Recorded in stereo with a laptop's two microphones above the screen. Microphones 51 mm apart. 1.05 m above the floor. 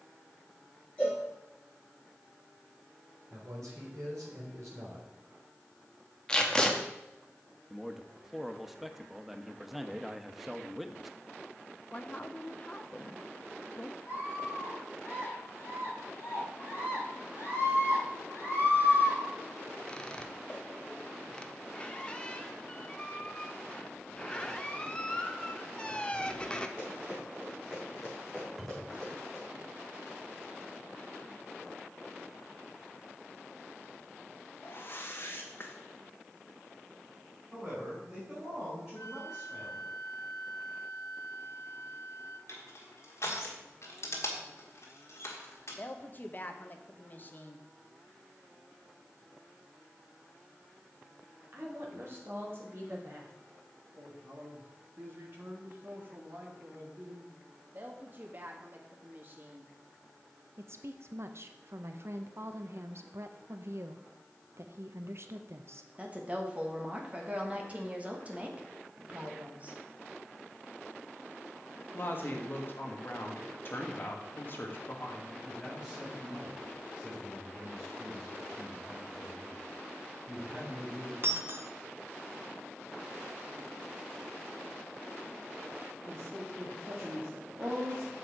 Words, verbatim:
At once he is and is not. A more deplorable spectacle than he presented I have seldom witnessed. Why, how did it happen? However, they belong to the mouse family. They'll put you back on the cooking machine. I want your stall to be the best. Oh, tell him his return to social life will have been... They'll put you back on the cooking machine. It speaks much for my friend Aldenham's breadth of view that he understood this. That's a doleful remark for a girl nineteen years old to make. Likewise. Lassie looked on the ground, turned about, and searched behind. You have a second life, said the man in the streets between half of the night. You had no real... It's like the presence always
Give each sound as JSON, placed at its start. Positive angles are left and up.
{"t": 1.0, "sound": "a cowbell", "side_deg": 25, "distance_m": 5.5}
{"t": 3.3, "sound": "a man speaking", "side_deg": -70, "distance_m": 3.5}
{"t": 6.3, "sound": "tape being pulled", "side_deg": 15, "distance_m": 0.9}
{"t": 7.7, "sound": "a man speaking", "side_deg": -5, "distance_m": 1.0}
{"t": 11.9, "sound": "a woman speaking", "side_deg": 25, "distance_m": 0.5}
{"t": 14.1, "sound": "a scream", "side_deg": 50, "distance_m": 4.0}
{"t": 19.9, "sound": "a squeak", "side_deg": 20, "distance_m": 0.6}
{"t": 26.8, "sound": "running footsteps", "side_deg": -15, "distance_m": 5.5}
{"t": 28.6, "sound": "a cupboard door", "side_deg": -5, "distance_m": 1.4}
{"t": 34.6, "sound": "a whoosh", "side_deg": 50, "distance_m": 1.3}
{"t": 37.5, "sound": "a man speaking", "side_deg": -10, "distance_m": 4.0}
{"t": 39.0, "sound": "a flute", "side_deg": 65, "distance_m": 1.6}
{"t": 42.5, "sound": "crushing", "side_deg": 70, "distance_m": 1.7}
{"t": 45.8, "sound": "a woman speaking", "side_deg": 40, "distance_m": 0.9}
{"t": 51.5, "sound": "a woman speaking", "side_deg": -50, "distance_m": 2.5}
{"t": 54.0, "sound": "a man speaking", "side_deg": -45, "distance_m": 1.9}
{"t": 57.7, "sound": "a woman speaking", "side_deg": -45, "distance_m": 1.8}
{"t": 60.6, "sound": "a woman speaking", "side_deg": -55, "distance_m": 0.7}
{"t": 66.0, "sound": "a woman speaking", "side_deg": -25, "distance_m": 1.3}
{"t": 71.9, "sound": "a woman speaking", "side_deg": 45, "distance_m": 1.3}
{"t": 75.4, "sound": "a man speaking", "side_deg": -10, "distance_m": 3.5}
{"t": 81.2, "sound": "breaking glass", "side_deg": -45, "distance_m": 0.7}
{"t": 86.1, "sound": "a woman speaking", "side_deg": -40, "distance_m": 1.7}